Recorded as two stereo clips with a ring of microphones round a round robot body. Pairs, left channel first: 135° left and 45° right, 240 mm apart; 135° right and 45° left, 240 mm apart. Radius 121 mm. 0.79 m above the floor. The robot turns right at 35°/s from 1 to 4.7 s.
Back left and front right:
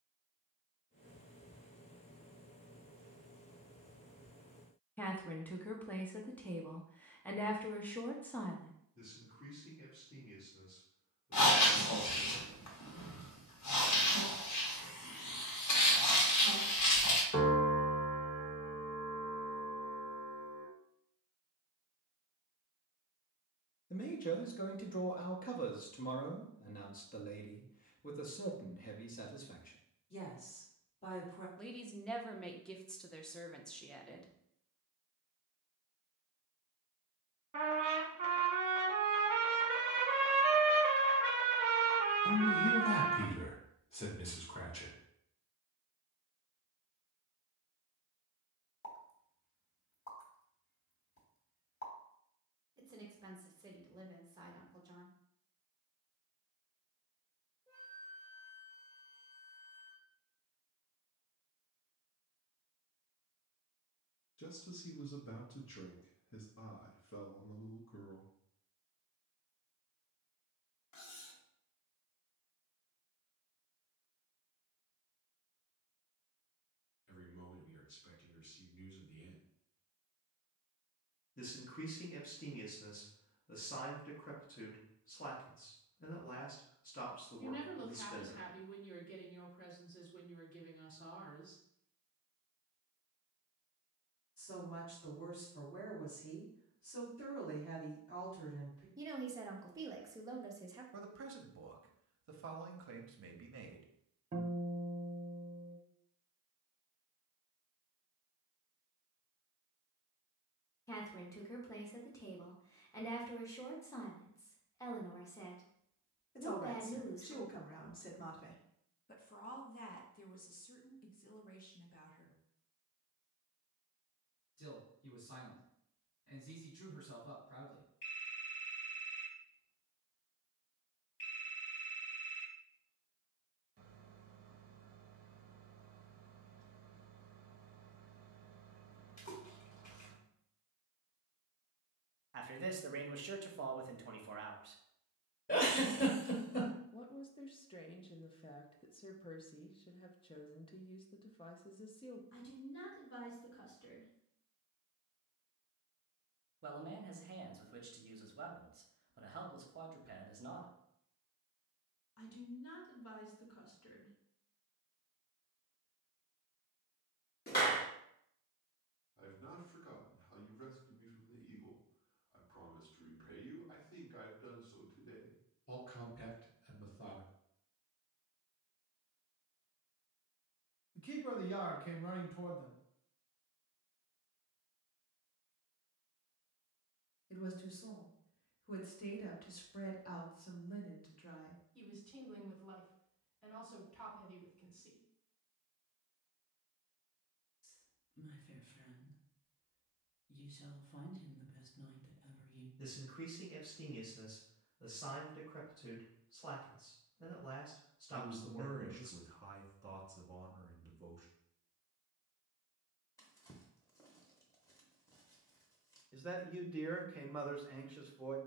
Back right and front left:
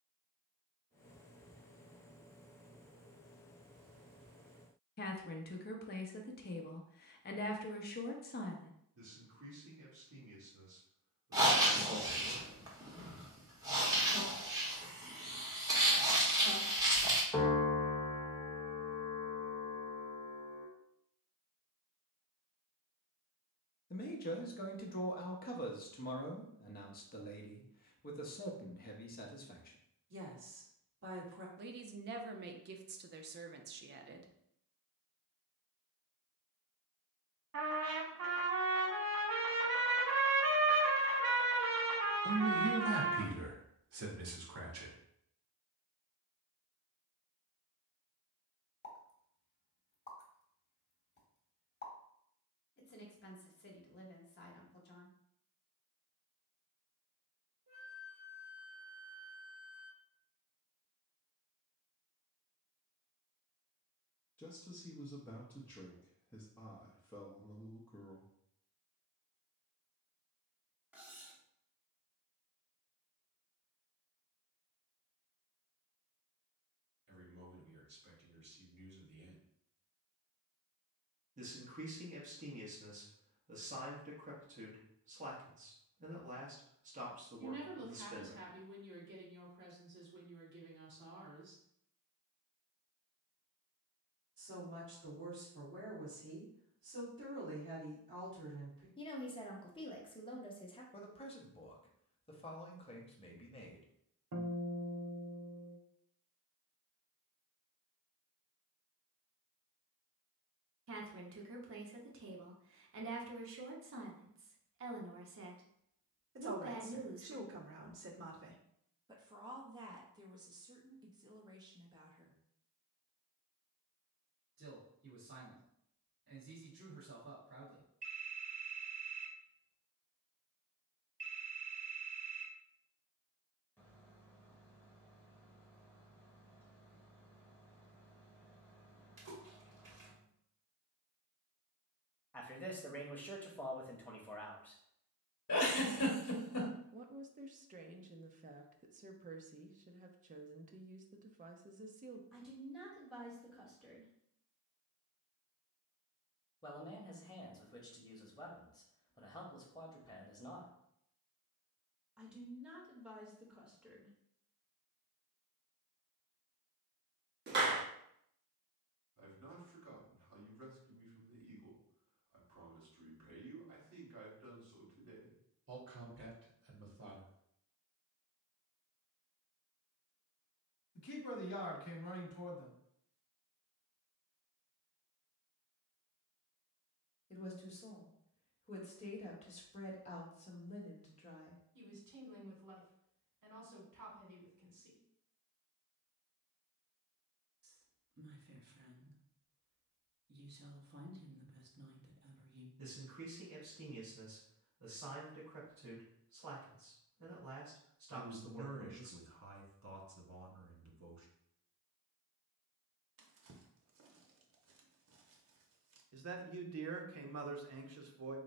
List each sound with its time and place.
5.0 s a woman speaking: 145° right, 0.6 m
8.9 s a man speaking: 70° left, 1.3 m
11.3 s breathing: 120° left, 0.9 m
17.3 s a piano: 145° left, 1.2 m
23.9 s a man speaking: straight behind, 0.8 m
30.1 s a woman speaking: 75° left, 1.4 m
31.6 s a woman speaking: 50° left, 0.5 m
37.5 s a trumpet: 20° left, 0.9 m
42.2 s a man speaking: 70° left, 1.6 m
48.8 s a pop: 175° left, 1.0 m
52.8 s a woman speaking: 115° right, 0.9 m
57.7 s a flute: 60° left, 1.3 m
64.4 s a man speaking: 145° left, 0.6 m
70.9 s cutlery clinking: 130° left, 0.8 m
77.1 s a man speaking: 90° left, 1.8 m
81.4 s a man speaking: 95° left, 1.0 m
87.4 s a woman speaking: 85° left, 1.7 m
94.4 s a woman speaking: 85° left, 1.8 m
99.0 s a woman speaking: 100° right, 0.7 m
100.9 s a man speaking: 70° right, 0.8 m
104.3 s a guitar: 25° left, 0.8 m
110.9 s a woman speaking: 60° left, 0.9 m
116.3 s a woman speaking: 80° left, 1.4 m
119.1 s a woman speaking: 110° left, 0.8 m
124.6 s a man speaking: 95° left, 1.8 m
128.0 s a phone ringing: 85° left, 2.5 m
133.8 s a microwave: 60° right, 0.8 m
139.2 s a splash: 75° left, 2.5 m
142.3 s a man speaking: 55° right, 0.8 m
145.5 s a giggle: 170° right, 1.1 m
146.9 s a woman speaking: 80° left, 0.5 m
152.3 s a woman speaking: 135° left, 1.1 m
156.6 s a man speaking: 70° right, 0.9 m
162.2 s a woman speaking: 130° left, 1.0 m
167.5 s a clap: 85° left, 1.1 m
169.2 s a man speaking: 60° left, 2.5 m
175.7 s a man speaking: 90° left, 1.7 m
180.9 s a man speaking: 155° right, 1.1 m
187.3 s a woman speaking: 175° left, 1.0 m
191.8 s a woman speaking: 50° left, 1.8 m
197.6 s a woman speaking: 85° left, 1.0 m
202.8 s a man speaking: 60° left, 1.8 m
208.1 s a man speaking: 30° left, 1.3 m
213.2 s a drawer: 60° left, 0.6 m
216.1 s a man speaking: 40° left, 0.7 m